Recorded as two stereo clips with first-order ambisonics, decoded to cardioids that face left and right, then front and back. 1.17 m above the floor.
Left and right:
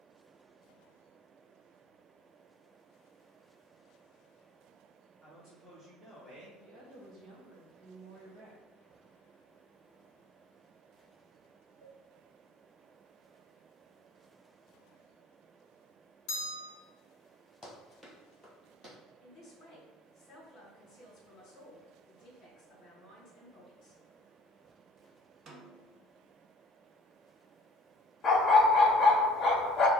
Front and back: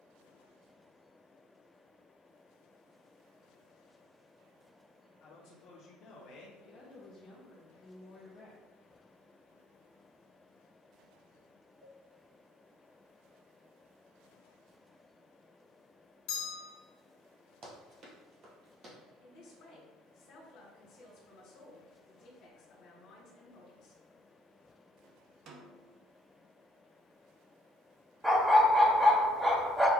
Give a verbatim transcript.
I don't suppose you know, eh? The other was younger and more direct. In this way, self-love conceals from us all the defects of our minds and bodies.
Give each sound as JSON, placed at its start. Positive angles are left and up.
{"t": 5.2, "sound": "a man speaking", "azimuth_deg": -10, "distance_m": 0.7}
{"t": 6.6, "sound": "a woman speaking", "azimuth_deg": -45, "distance_m": 0.8}
{"t": 11.8, "sound": "a cowbell", "azimuth_deg": -110, "distance_m": 1.5}
{"t": 16.3, "sound": "a bell", "azimuth_deg": 40, "distance_m": 1.6}
{"t": 17.6, "sound": "running footsteps", "azimuth_deg": 155, "distance_m": 1.3}
{"t": 19.2, "sound": "a man speaking", "azimuth_deg": 40, "distance_m": 1.6}
{"t": 25.5, "sound": "a snare drum", "azimuth_deg": -145, "distance_m": 0.5}
{"t": 28.2, "sound": "a dog barking", "azimuth_deg": 100, "distance_m": 0.6}